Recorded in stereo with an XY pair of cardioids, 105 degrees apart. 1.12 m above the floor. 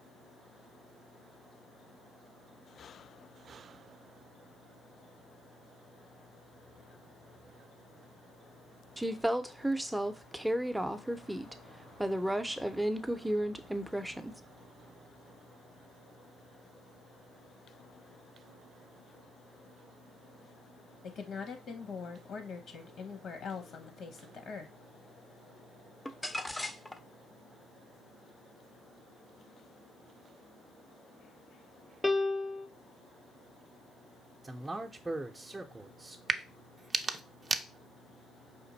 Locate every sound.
9.0 s a woman speaking: 10° right, 0.6 m
21.0 s a woman speaking: 60° left, 0.8 m
26.1 s crumpling: 10° left, 0.6 m
32.0 s a piano: 5° left, 0.6 m
34.4 s a man speaking: 20° right, 0.6 m
36.3 s a crack: 35° right, 0.5 m